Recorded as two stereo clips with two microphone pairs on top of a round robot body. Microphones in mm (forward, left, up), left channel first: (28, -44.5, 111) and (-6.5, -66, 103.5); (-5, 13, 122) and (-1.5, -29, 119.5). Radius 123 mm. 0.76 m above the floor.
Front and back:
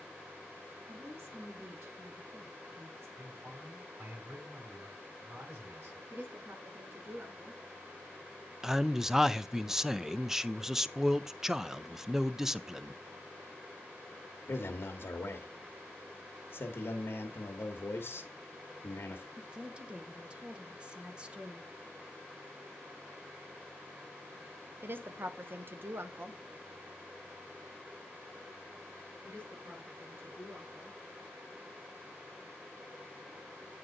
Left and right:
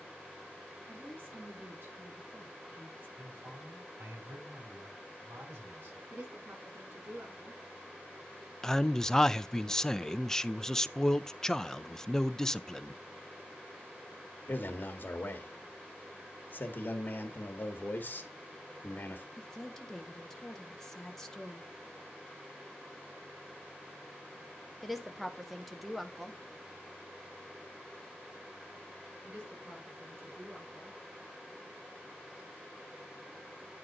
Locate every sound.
0.9 s a woman speaking: 125° right, 8 m
3.2 s a man speaking: 120° right, 8 m
6.1 s a woman speaking: 110° right, 7.5 m
8.6 s a man speaking: 170° left, 0.6 m
14.5 s a man speaking: 60° left, 1.2 m
19.4 s a woman speaking: 175° left, 1.3 m
24.8 s a woman speaking: 170° right, 1.2 m
29.2 s a woman speaking: 105° right, 7 m